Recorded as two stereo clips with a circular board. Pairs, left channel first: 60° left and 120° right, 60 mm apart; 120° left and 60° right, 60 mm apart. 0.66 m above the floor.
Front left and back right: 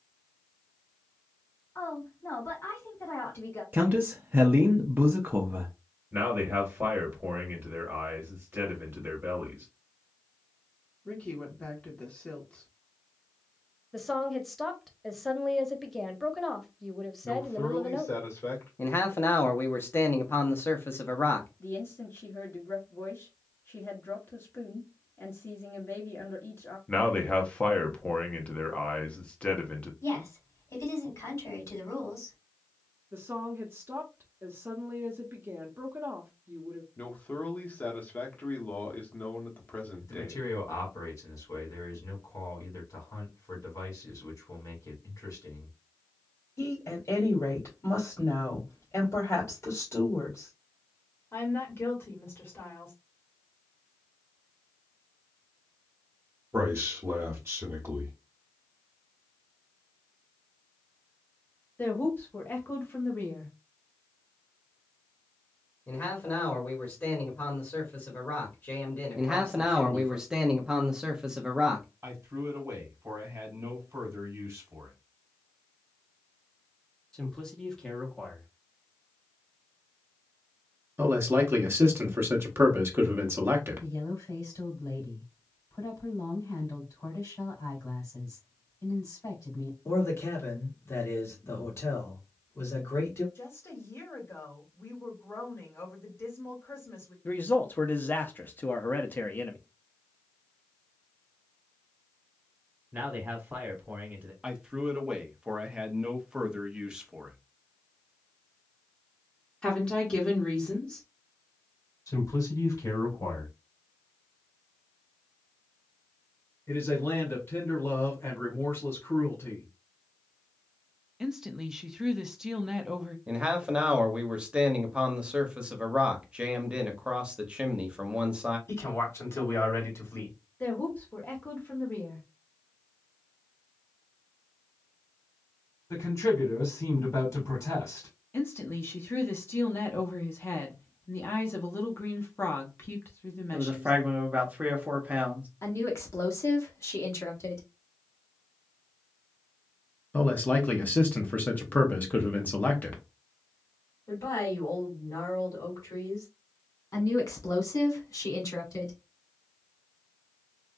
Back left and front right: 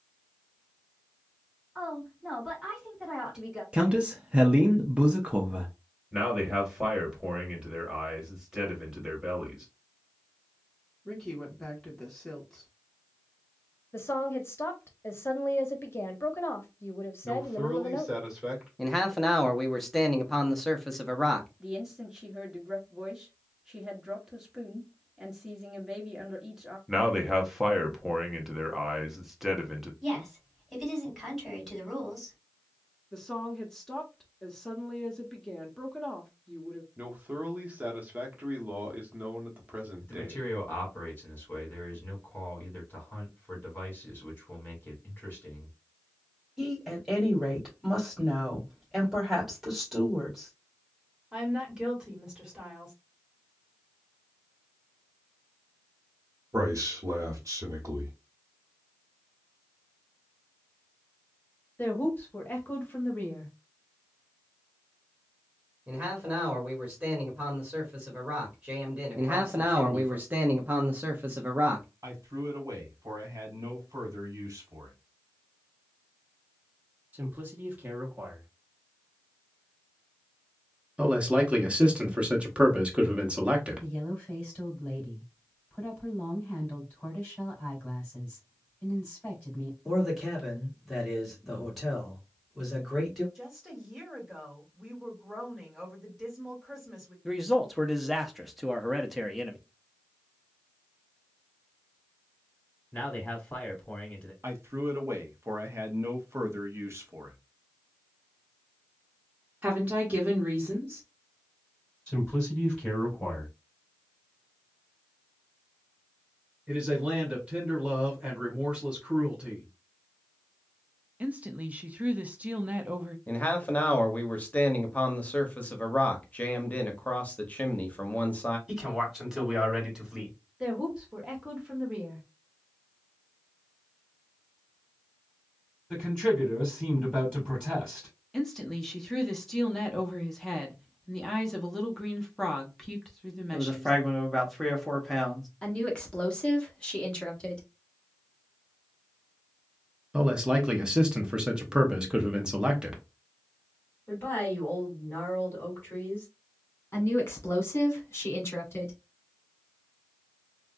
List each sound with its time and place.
1.8 s a woman speaking: 15° left, 2 m
3.7 s a man speaking: 120° right, 0.5 m
6.1 s a man speaking: 140° right, 1.4 m
11.1 s a woman speaking: 65° left, 1.1 m
13.9 s a woman speaking: 150° left, 0.7 m
17.2 s a man speaking: 20° left, 1.6 m
18.8 s a man speaking: 35° left, 0.7 m
21.6 s a woman speaking: 20° left, 1.3 m
26.9 s a man speaking: 25° left, 0.7 m
30.0 s a woman speaking: 30° left, 2.5 m
33.1 s a woman speaking: 160° right, 0.8 m
37.0 s a man speaking: straight ahead, 1.1 m
40.0 s a man speaking: 65° left, 2.5 m
46.6 s a woman speaking: 25° left, 1.9 m
51.3 s a woman speaking: 20° left, 1.7 m
56.5 s a man speaking: 85° right, 1.2 m
61.8 s a woman speaking: 90° left, 1.3 m
65.9 s a man speaking: 15° left, 1.6 m
69.2 s a man speaking: 55° right, 0.6 m
72.0 s a man speaking: 75° right, 1.5 m
77.1 s a man speaking: 15° right, 1.1 m
81.0 s a man speaking: 125° right, 0.9 m
83.8 s a woman speaking: 50° left, 2.5 m
89.8 s a man speaking: 30° left, 2.0 m
93.3 s a woman speaking: 25° left, 2 m
97.2 s a man speaking: 30° left, 0.6 m
102.9 s a man speaking: 170° right, 1.1 m
104.4 s a man speaking: 50° right, 0.8 m
109.6 s a woman speaking: 5° right, 1.3 m
112.1 s a man speaking: 45° left, 2.5 m
116.7 s a man speaking: 15° left, 1.9 m
121.2 s a woman speaking: 55° right, 0.6 m
123.3 s a man speaking: 175° left, 0.8 m
128.7 s a man speaking: 25° left, 2.5 m
130.6 s a woman speaking: 10° left, 1.6 m
135.9 s a man speaking: 40° left, 2.5 m
138.3 s a woman speaking: 40° left, 0.9 m
143.5 s a man speaking: 155° right, 0.9 m
145.6 s a woman speaking: 50° left, 1.1 m
150.1 s a man speaking: 10° left, 0.7 m
154.1 s a woman speaking: 60° left, 2.5 m
156.9 s a woman speaking: 80° left, 1.6 m